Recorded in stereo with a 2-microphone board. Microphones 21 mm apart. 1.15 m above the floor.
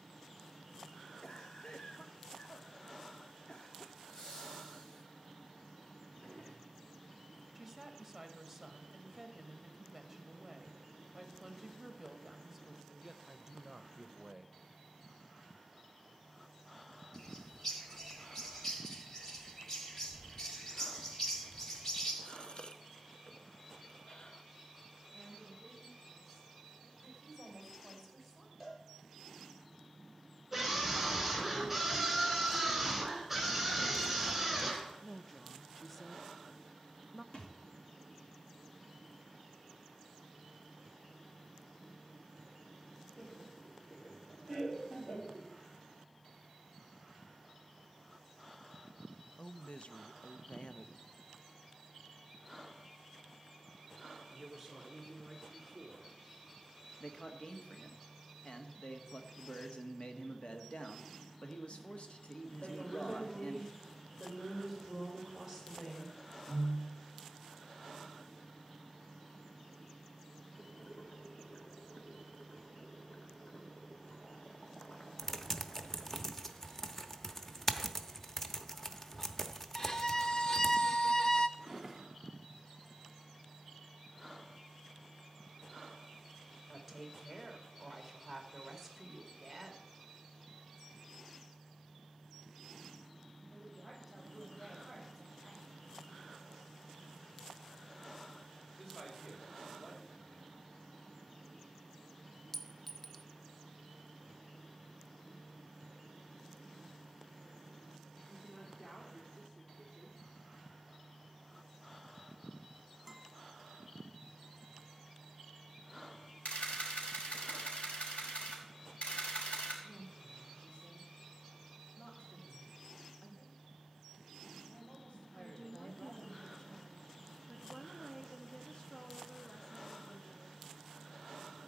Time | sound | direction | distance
1.2 | a cough | 55° left (ahead or behind) | 0.8 m
4.0 | laughter | 35° left (ahead or behind) | 3 m
6.1 | a drawer | 70° left (ahead or behind) | 3.5 m
7.5 | a woman speaking | centre (ahead or behind) | 1.5 m
12.9 | a man speaking | 15° right (ahead or behind) | 0.9 m
17.1 | a bird | 30° left (ahead or behind) | 4 m
22.2 | a gasp | 50° left (ahead or behind) | 0.7 m
25.1 | a woman speaking | 10° right (ahead or behind) | 8 m
27.0 | a woman speaking | 10° left (ahead or behind) | 3.5 m
28.6 | a cowbell | 10° left (ahead or behind) | 5.5 m
30.5 | a scream | 10° right (ahead or behind) | 5 m
35.0 | a woman speaking | 10° left (ahead or behind) | 0.8 m
37.3 | a thud | 45° left (ahead or behind) | 2.5 m
43.2 | laughter | 35° left (ahead or behind) | 4.5 m
49.4 | a woman speaking | 70° left (ahead or behind) | 0.7 m
54.3 | a man speaking | 10° right (ahead or behind) | 4.5 m
57.0 | a man speaking | 60° left (ahead or behind) | 1.6 m
62.6 | a woman speaking | 10° left (ahead or behind) | 4.5 m
66.5 | a piano | 50° left (ahead or behind) | 4.5 m
70.6 | boiling | 85° left | 1.7 m
75.2 | typing on a keyboard | 15° left (ahead or behind) | 0.8 m
79.8 | a violin | 30° left (ahead or behind) | 0.6 m
81.6 | a drawer | 10° right (ahead or behind) | 0.8 m
86.7 | a woman speaking | 5° left (ahead or behind) | 2.5 m
93.5 | a woman speaking | 10° right (ahead or behind) | 8 m
98.8 | a man speaking | 25° left (ahead or behind) | 5 m
102.5 | a clink | 15° left (ahead or behind) | 0.6 m
108.3 | a woman speaking | 15° left (ahead or behind) | 3 m
113.1 | a guitar | 10° left (ahead or behind) | 1.9 m
116.5 | a camera shutter | 80° left | 3.5 m
119.8 | a woman speaking | 55° left (ahead or behind) | 3.5 m
125.3 | a woman speaking | 35° left (ahead or behind) | 1.9 m